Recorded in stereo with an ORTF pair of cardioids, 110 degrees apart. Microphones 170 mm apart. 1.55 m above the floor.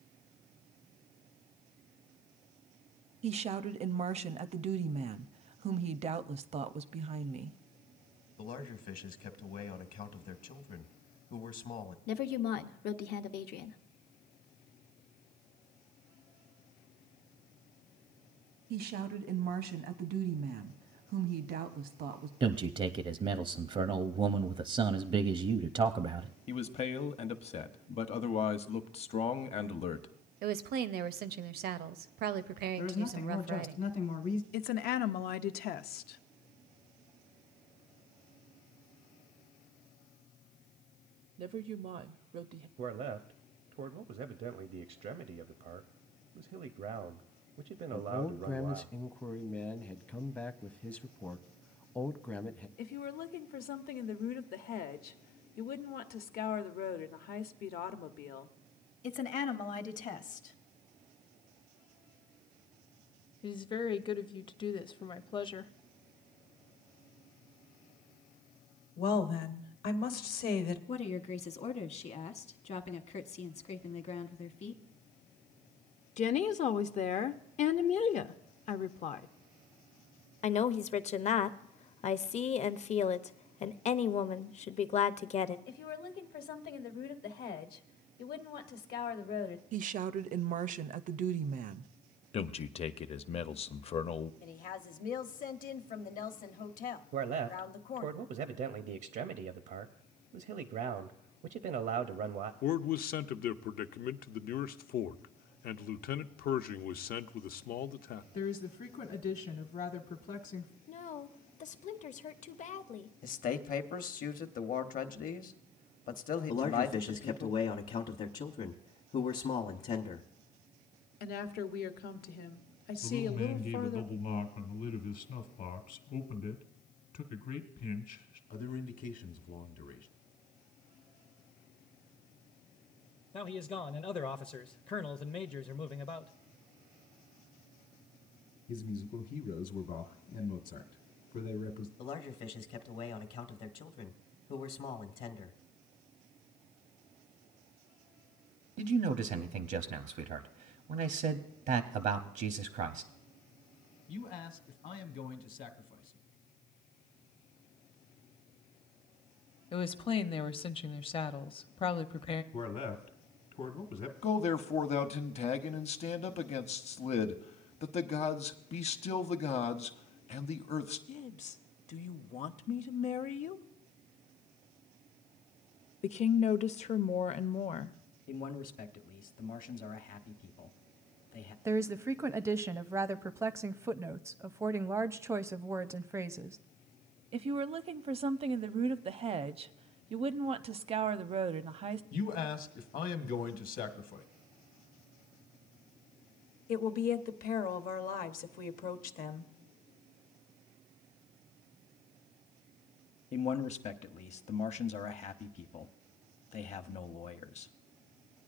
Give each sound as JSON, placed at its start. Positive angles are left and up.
{"t": 3.2, "sound": "a woman speaking", "azimuth_deg": -40, "distance_m": 0.6}
{"t": 8.4, "sound": "a man speaking", "azimuth_deg": 55, "distance_m": 1.2}
{"t": 12.1, "sound": "a woman speaking", "azimuth_deg": 70, "distance_m": 0.8}
{"t": 18.7, "sound": "a woman speaking", "azimuth_deg": -70, "distance_m": 0.8}
{"t": 22.4, "sound": "a man speaking", "azimuth_deg": -30, "distance_m": 0.5}
{"t": 26.5, "sound": "a man speaking", "azimuth_deg": 40, "distance_m": 0.8}
{"t": 30.4, "sound": "a woman speaking", "azimuth_deg": -70, "distance_m": 0.7}
{"t": 32.8, "sound": "a man speaking", "azimuth_deg": 50, "distance_m": 1.3}
{"t": 34.5, "sound": "a woman speaking", "azimuth_deg": 70, "distance_m": 0.6}
{"t": 41.4, "sound": "a woman speaking", "azimuth_deg": -55, "distance_m": 0.5}
{"t": 42.8, "sound": "a man speaking", "azimuth_deg": -55, "distance_m": 0.6}
{"t": 47.9, "sound": "a man speaking", "azimuth_deg": 10, "distance_m": 0.6}
{"t": 52.8, "sound": "a woman speaking", "azimuth_deg": 60, "distance_m": 0.9}
{"t": 59.0, "sound": "a woman speaking", "azimuth_deg": 50, "distance_m": 1.0}
{"t": 63.4, "sound": "a woman speaking", "azimuth_deg": 30, "distance_m": 0.6}
{"t": 69.0, "sound": "a woman speaking", "azimuth_deg": 65, "distance_m": 1.2}
{"t": 70.9, "sound": "a woman speaking", "azimuth_deg": 40, "distance_m": 1.0}
{"t": 76.2, "sound": "a woman speaking", "azimuth_deg": 45, "distance_m": 0.6}
{"t": 80.4, "sound": "a woman speaking", "azimuth_deg": 40, "distance_m": 0.7}
{"t": 85.7, "sound": "a woman speaking", "azimuth_deg": 65, "distance_m": 1.2}
{"t": 89.7, "sound": "a woman speaking", "azimuth_deg": -55, "distance_m": 0.5}
{"t": 92.3, "sound": "a man speaking", "azimuth_deg": 40, "distance_m": 0.6}
{"t": 94.4, "sound": "a woman speaking", "azimuth_deg": 55, "distance_m": 1.0}
{"t": 97.1, "sound": "a man speaking", "azimuth_deg": -70, "distance_m": 0.7}
{"t": 102.6, "sound": "a man speaking", "azimuth_deg": 65, "distance_m": 0.7}
{"t": 108.3, "sound": "a woman speaking", "azimuth_deg": 50, "distance_m": 1.1}
{"t": 110.9, "sound": "a woman speaking", "azimuth_deg": 45, "distance_m": 0.7}
{"t": 113.2, "sound": "a man speaking", "azimuth_deg": 55, "distance_m": 1.0}
{"t": 116.5, "sound": "a man speaking", "azimuth_deg": 45, "distance_m": 1.0}
{"t": 121.2, "sound": "a woman speaking", "azimuth_deg": 65, "distance_m": 0.9}
{"t": 123.0, "sound": "a man speaking", "azimuth_deg": 55, "distance_m": 1.3}
{"t": 128.5, "sound": "a man speaking", "azimuth_deg": 50, "distance_m": 1.2}
{"t": 133.3, "sound": "a man speaking", "azimuth_deg": 30, "distance_m": 0.6}
{"t": 138.7, "sound": "a man speaking", "azimuth_deg": 50, "distance_m": 1.3}
{"t": 142.0, "sound": "a man speaking", "azimuth_deg": 60, "distance_m": 1.2}
{"t": 148.8, "sound": "a man speaking", "azimuth_deg": -65, "distance_m": 0.8}
{"t": 154.1, "sound": "a man speaking", "azimuth_deg": 55, "distance_m": 1.3}
{"t": 159.7, "sound": "a woman speaking", "azimuth_deg": 35, "distance_m": 0.7}
{"t": 162.5, "sound": "a man speaking", "azimuth_deg": 55, "distance_m": 1.3}
{"t": 164.2, "sound": "a man speaking", "azimuth_deg": 40, "distance_m": 0.8}
{"t": 171.1, "sound": "a woman speaking", "azimuth_deg": 45, "distance_m": 0.8}
{"t": 176.0, "sound": "a woman speaking", "azimuth_deg": 40, "distance_m": 0.6}
{"t": 178.3, "sound": "a man speaking", "azimuth_deg": 55, "distance_m": 1.1}
{"t": 181.7, "sound": "a woman speaking", "azimuth_deg": -15, "distance_m": 0.5}
{"t": 187.3, "sound": "a woman speaking", "azimuth_deg": -35, "distance_m": 0.6}
{"t": 192.1, "sound": "a man speaking", "azimuth_deg": 55, "distance_m": 1.2}
{"t": 196.7, "sound": "a woman speaking", "azimuth_deg": 55, "distance_m": 0.9}
{"t": 203.3, "sound": "a man speaking", "azimuth_deg": 40, "distance_m": 0.9}